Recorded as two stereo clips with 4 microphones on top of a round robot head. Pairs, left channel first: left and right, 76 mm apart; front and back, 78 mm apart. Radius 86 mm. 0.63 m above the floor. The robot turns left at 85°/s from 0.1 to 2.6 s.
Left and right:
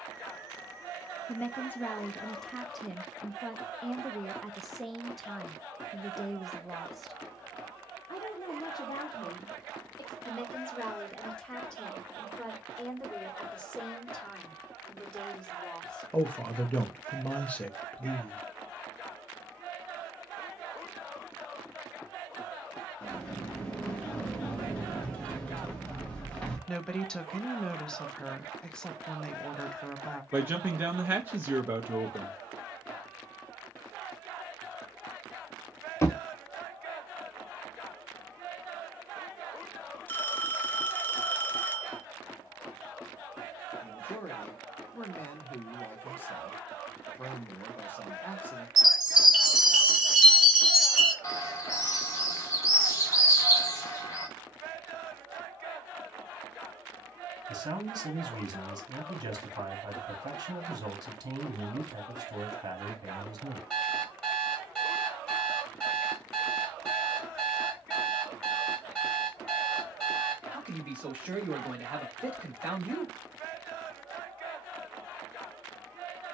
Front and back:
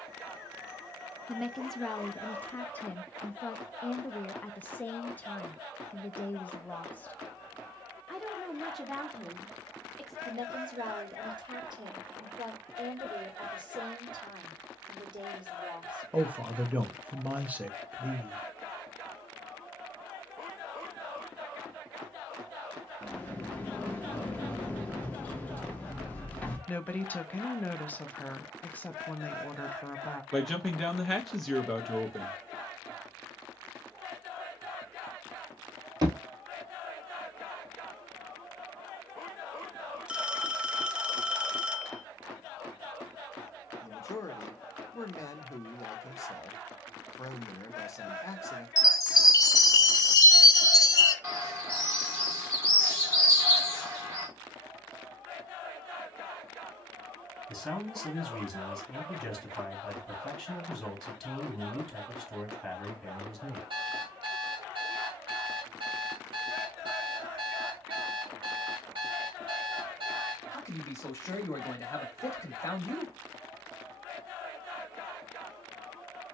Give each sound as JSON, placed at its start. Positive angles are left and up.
{"t": 1.3, "sound": "a woman speaking", "azimuth_deg": 110, "distance_m": 0.5}
{"t": 8.1, "sound": "a woman speaking", "azimuth_deg": 90, "distance_m": 0.8}
{"t": 10.2, "sound": "a woman speaking", "azimuth_deg": 170, "distance_m": 1.4}
{"t": 16.1, "sound": "a man speaking", "azimuth_deg": 135, "distance_m": 0.8}
{"t": 23.0, "sound": "a sliding door", "azimuth_deg": 35, "distance_m": 0.9}
{"t": 26.7, "sound": "a woman speaking", "azimuth_deg": 25, "distance_m": 0.5}
{"t": 30.3, "sound": "a man speaking", "azimuth_deg": -80, "distance_m": 0.6}
{"t": 36.0, "sound": "a thud", "azimuth_deg": 145, "distance_m": 1.2}
{"t": 40.1, "sound": "a phone ringing", "azimuth_deg": 115, "distance_m": 0.6}
{"t": 43.8, "sound": "a man speaking", "azimuth_deg": 30, "distance_m": 0.8}
{"t": 48.8, "sound": "a chime", "azimuth_deg": -10, "distance_m": 1.0}
{"t": 51.2, "sound": "a bird", "azimuth_deg": 130, "distance_m": 1.6}
{"t": 57.5, "sound": "a man speaking", "azimuth_deg": -85, "distance_m": 1.4}
{"t": 63.7, "sound": "an alarm clock", "azimuth_deg": 170, "distance_m": 1.5}
{"t": 70.5, "sound": "a man speaking", "azimuth_deg": -25, "distance_m": 1.2}